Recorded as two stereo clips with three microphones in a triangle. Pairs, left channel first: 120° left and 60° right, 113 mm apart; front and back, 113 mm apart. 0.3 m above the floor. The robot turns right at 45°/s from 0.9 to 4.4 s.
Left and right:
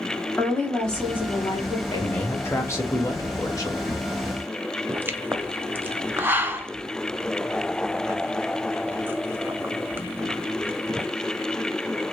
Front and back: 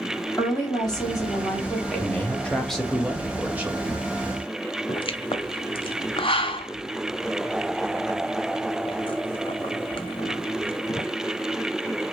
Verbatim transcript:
Early lessons in life with Amy. Traps if we let them for children.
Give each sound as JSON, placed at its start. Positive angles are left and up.
{"t": 0.4, "sound": "a woman speaking", "azimuth_deg": 40, "distance_m": 1.4}
{"t": 2.0, "sound": "a man speaking", "azimuth_deg": 50, "distance_m": 0.9}
{"t": 4.9, "sound": "a pop", "azimuth_deg": 5, "distance_m": 0.5}